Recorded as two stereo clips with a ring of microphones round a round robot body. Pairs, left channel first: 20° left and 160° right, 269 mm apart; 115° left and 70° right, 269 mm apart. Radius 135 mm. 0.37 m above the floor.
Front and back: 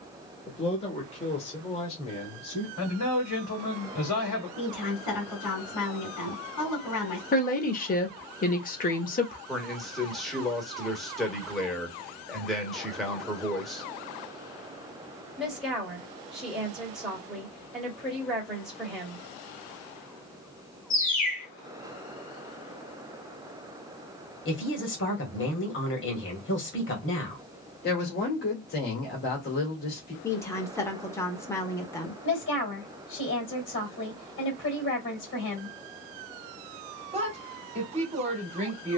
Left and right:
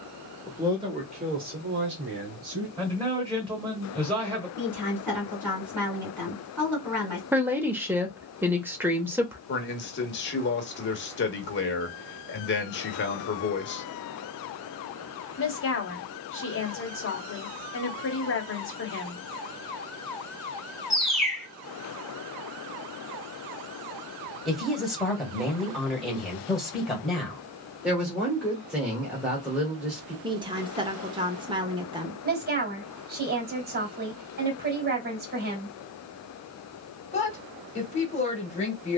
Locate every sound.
0.5 s a man speaking: 10° left, 0.9 m; by 2.7 s 45° right, 1.6 m
2.8 s a man speaking: 5° left, 2.0 m
4.6 s a woman speaking: 15° left, 2 m
7.3 s a woman speaking: 5° left, 0.9 m
9.5 s a man speaking: 110° left, 1.1 m
15.4 s a woman speaking: 115° left, 1.3 m
20.9 s a bird: 20° left, 1.5 m
24.4 s a woman speaking: 20° left, 1.8 m
27.8 s a woman speaking: 15° left, 1.6 m
30.2 s a woman speaking: 35° right, 0.8 m
32.2 s a woman speaking: 20° right, 2 m
37.1 s a woman speaking: 155° left, 1.6 m